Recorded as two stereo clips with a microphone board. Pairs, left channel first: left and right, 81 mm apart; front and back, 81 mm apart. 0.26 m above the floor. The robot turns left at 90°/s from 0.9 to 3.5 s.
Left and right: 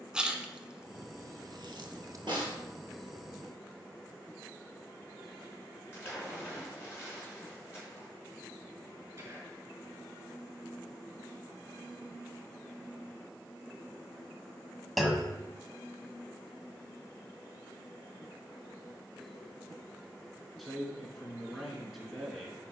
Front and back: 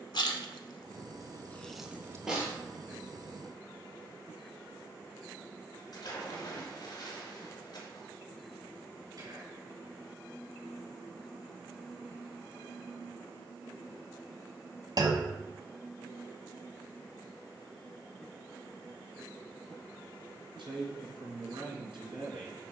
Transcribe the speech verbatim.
Say from the rain today.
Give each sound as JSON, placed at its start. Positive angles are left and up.
{"t": 0.1, "sound": "a splash", "azimuth_deg": -10, "distance_m": 0.9}
{"t": 2.3, "sound": "a snare drum", "azimuth_deg": -95, "distance_m": 4.0}
{"t": 5.9, "sound": "a splash", "azimuth_deg": 35, "distance_m": 3.5}
{"t": 9.2, "sound": "whispering", "azimuth_deg": -145, "distance_m": 4.5}
{"t": 15.0, "sound": "a clunk", "azimuth_deg": 180, "distance_m": 1.3}
{"t": 20.6, "sound": "a man speaking", "azimuth_deg": 180, "distance_m": 2.5}